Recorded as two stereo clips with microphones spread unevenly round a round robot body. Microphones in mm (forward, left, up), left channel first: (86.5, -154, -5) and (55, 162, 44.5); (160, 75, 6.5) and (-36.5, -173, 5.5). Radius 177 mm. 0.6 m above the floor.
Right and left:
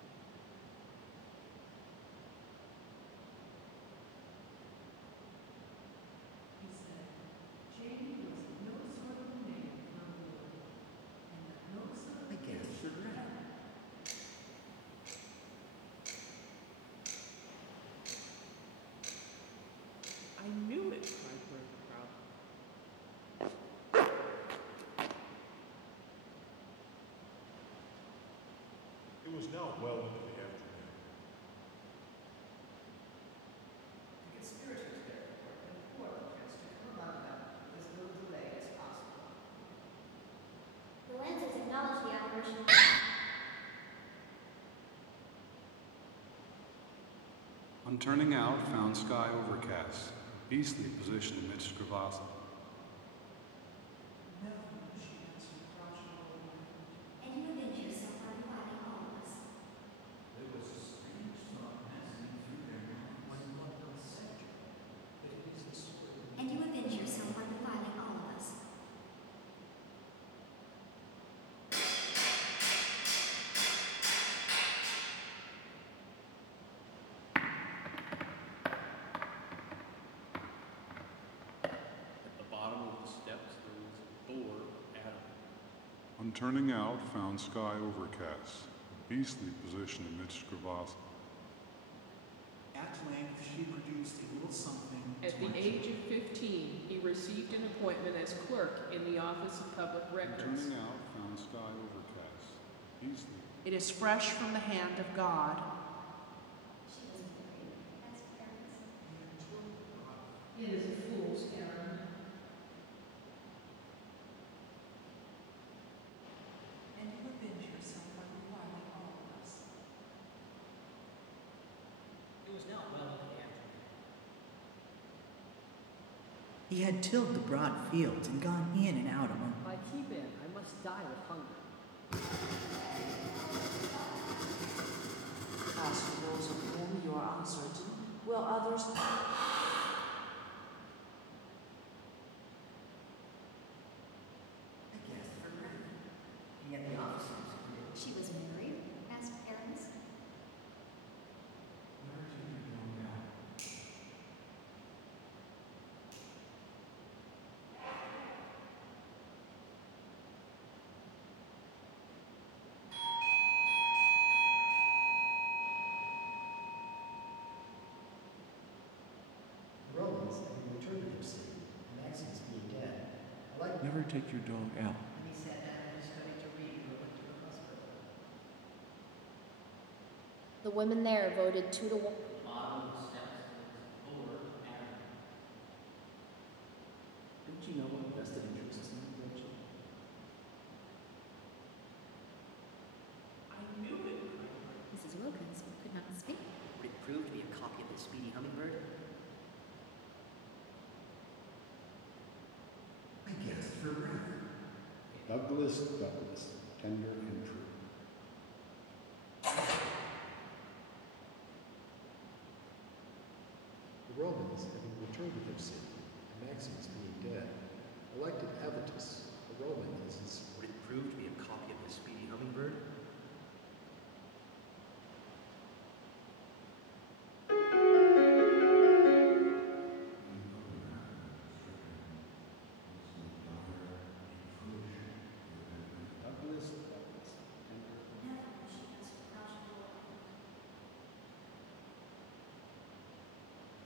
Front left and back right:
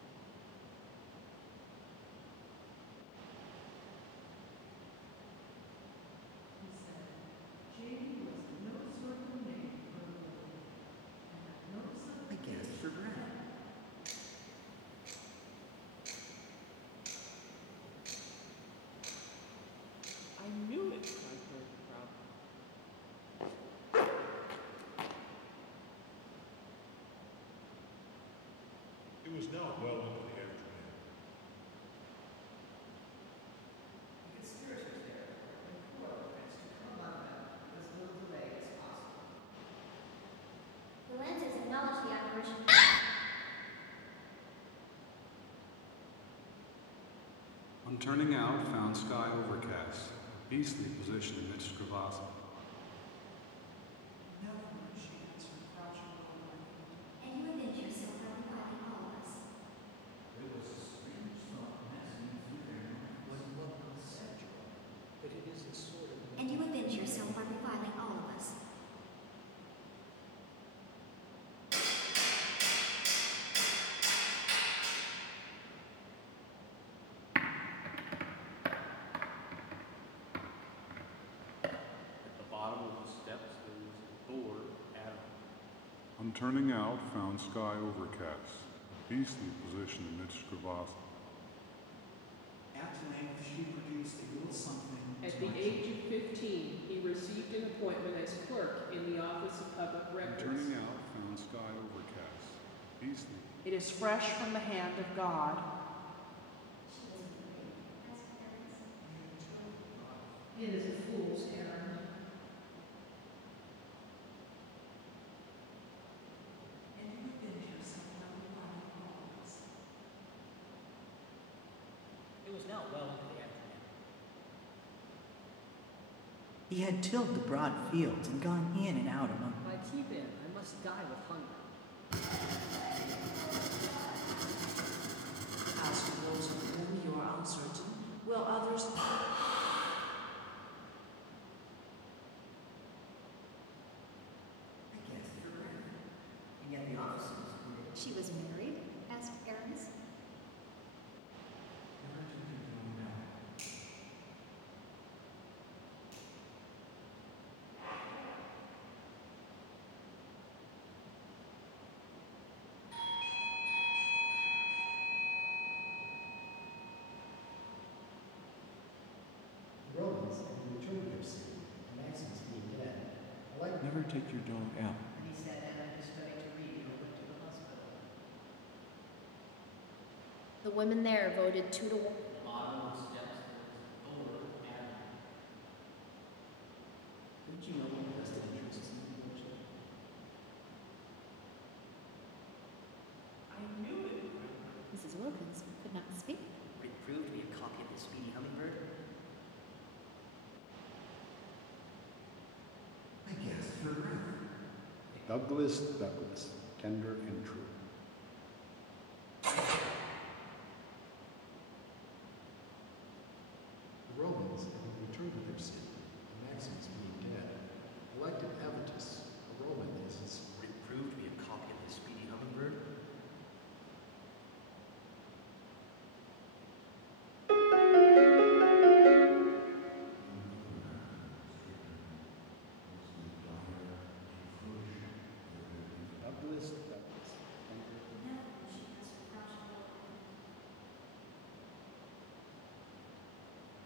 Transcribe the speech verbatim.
Against your breath. I knew it, cried Birdie Crab. It was now well into the afternoon. The conspirators therefore implored us to come among them with as little delay as possible. The Lancers acknowledged the apparition. On turning out, found sky overcast, a beastly position amidst crevasse. And you avenge yourself by fighting all of us. There was a strange thought passing through their minds when one of said, but it is the sort of. And you avenge yourself by reviling all of us. On turning out, found sky overcast, a beastly position amidst crevasse. At length, she produced a little something. At the age of fifteen, he received an appointment as clerk in the Office of Public Records. On turning out, found sky overcast, beastly. It is fresh from the hand of God. It is a fool's errand. He had tilled the broad fields and gone in and out among them. If I keep in, I must die of hunger. As for those of whom you are uncertain, will others... I guessed for breath. And yet the officers... She was married? Asked Aramis. Never take your dog out. And he sat down and was ready to read or went to the hospital. The women there voted two to one. Didn't you know what the vested interests in the children? I knew it. Missus Wilkins could not speak. Would it prove to be a copy of the Speedy Hummingbird? Douglas, Douglas, tender and true. The Romans, having returned to their city, and Maximus being dead, elected Avitus, a Roman, as his... Would it prove to be a copy of the Speedy Hummingbird?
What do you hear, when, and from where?
6.6 s a woman speaking: 140° left, 5.5 m
12.3 s a man speaking: 115° right, 0.9 m
14.1 s ticking: 165° left, 0.9 m
20.4 s a woman speaking: 75° left, 0.6 m
23.4 s a zipper: 90° left, 0.7 m
29.2 s a man speaking: 5° right, 2 m
34.2 s a man speaking: 125° left, 5.5 m
41.1 s a woman speaking: 170° left, 2.5 m
42.7 s a bird: 30° left, 0.5 m
47.9 s a man speaking: 85° left, 1.0 m
54.3 s a woman speaking: 165° right, 2.5 m
57.2 s a woman speaking: 170° left, 5 m
60.3 s a man speaking: 155° left, 3 m
63.3 s a man speaking: 70° right, 1.9 m
66.4 s a woman speaking: 100° right, 1.7 m
71.7 s hammering: 170° right, 3.5 m
77.3 s typing on a keyboard: 160° right, 0.6 m
82.2 s a man speaking: 155° left, 1.0 m
86.2 s a man speaking: 20° right, 0.6 m
92.7 s a man speaking: 110° left, 1.5 m
95.2 s a woman speaking: 115° left, 0.8 m
100.2 s a man speaking: 110° right, 0.7 m
103.7 s a woman speaking: 135° left, 0.7 m
106.9 s a woman speaking: 105° left, 4.5 m
109.0 s a man speaking: 65° left, 3 m
110.5 s a woman speaking: 160° left, 5.5 m
117.0 s a woman speaking: 115° left, 4 m
122.5 s a man speaking: 30° right, 2.5 m
126.7 s a man speaking: 145° left, 0.7 m
129.6 s a man speaking: 150° right, 0.6 m
132.1 s writing: straight behind, 0.8 m
135.8 s a woman speaking: straight behind, 1.2 m
138.9 s breathing: 130° left, 2.5 m
144.9 s a man speaking: 90° left, 3.5 m
147.9 s a woman speaking: 95° right, 1.3 m
152.0 s a man speaking: 175° left, 5.5 m
153.6 s a finger snap: 155° left, 5 m
157.7 s a squeak: 135° left, 4 m
162.9 s a doorbell: 120° left, 5 m
169.9 s a man speaking: 120° left, 3 m
173.8 s a man speaking: 55° left, 0.6 m
175.2 s a man speaking: 45° left, 4 m
180.6 s a woman speaking: 15° left, 0.8 m
182.2 s a man speaking: 175° right, 4 m
187.5 s a man speaking: 45° left, 1.7 m
193.5 s a woman speaking: 145° left, 3 m
194.9 s a woman speaking: 70° right, 0.9 m
196.8 s a man speaking: 60° left, 1.4 m
203.3 s a man speaking: 155° left, 3.5 m
205.3 s a man speaking: 40° right, 1.1 m
209.4 s tearing paper: 95° right, 1.3 m
214.1 s a man speaking: 30° left, 2 m
220.6 s a man speaking: 55° left, 1.7 m
227.5 s a piano: 140° right, 0.9 m
230.2 s a man speaking: 170° left, 6 m
236.2 s a man speaking: 90° right, 1.4 m
238.1 s a woman speaking: 155° left, 6 m